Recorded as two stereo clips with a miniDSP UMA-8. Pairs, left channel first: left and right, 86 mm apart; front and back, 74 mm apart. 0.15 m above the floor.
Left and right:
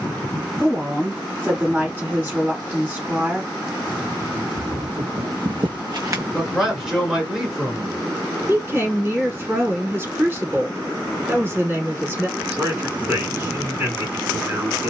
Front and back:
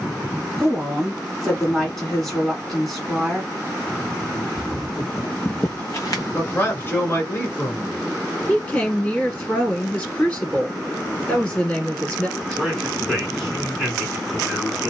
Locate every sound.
0.6 s a woman speaking: 85° right, 1.6 m
4.6 s footsteps: 95° right, 1.3 m; by 6.2 s 30° right, 0.6 m
6.3 s a man speaking: 10° right, 1.4 m
8.5 s a woman speaking: 55° right, 1.3 m
12.4 s a man speaking: 75° right, 1.8 m